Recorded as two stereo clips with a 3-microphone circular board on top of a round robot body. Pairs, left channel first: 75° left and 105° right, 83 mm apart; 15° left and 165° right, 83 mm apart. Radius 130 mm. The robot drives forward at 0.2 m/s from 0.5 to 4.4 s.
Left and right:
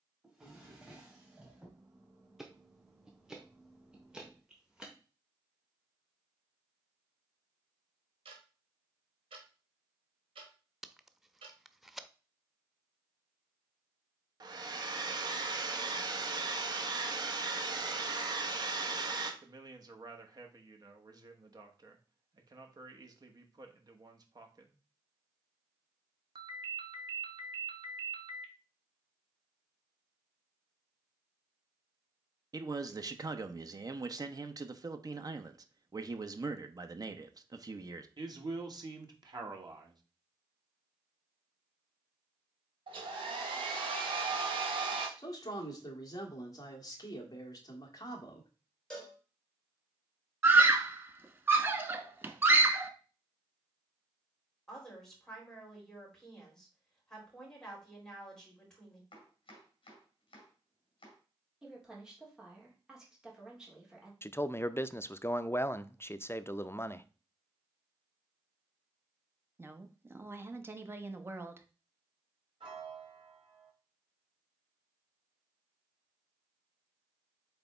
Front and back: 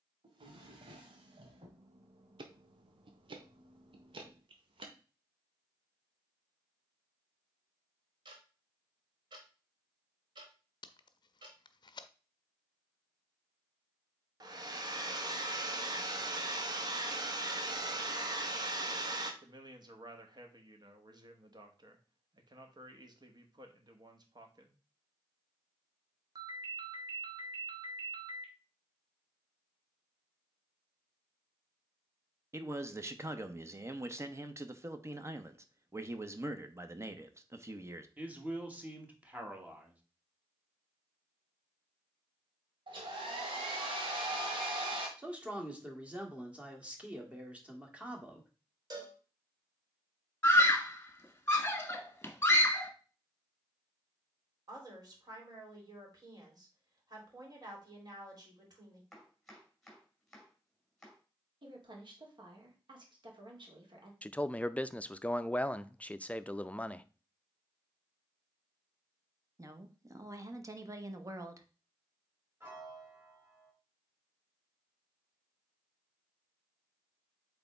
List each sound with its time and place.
0.2 s a drawer: 170° left, 0.9 m
2.4 s ticking: 170° left, 0.6 m; by 4.9 s 175° left, 1.0 m
8.2 s ticking: 125° right, 0.9 m
10.8 s tape being pulled: 20° right, 0.5 m
14.4 s a hair dryer: 135° right, 1.1 m
19.4 s a man speaking: 140° right, 1.3 m
26.4 s a ringtone: 125° right, 1.2 m
32.5 s a man speaking: 120° right, 0.9 m
38.2 s a man speaking: 95° right, 1.5 m
42.9 s a hair dryer: 130° right, 1.2 m
45.2 s a man speaking: 120° left, 1.6 m
48.9 s a cowbell: 155° left, 1.9 m
50.4 s a scream: 50° right, 1.5 m
54.7 s a woman speaking: 155° left, 3 m
59.1 s chopping: 105° left, 2 m
61.6 s a woman speaking: 170° left, 2 m
64.2 s a man speaking: 70° left, 0.6 m
69.6 s a woman speaking: 150° right, 1.0 m
72.6 s a piano: 100° right, 1.8 m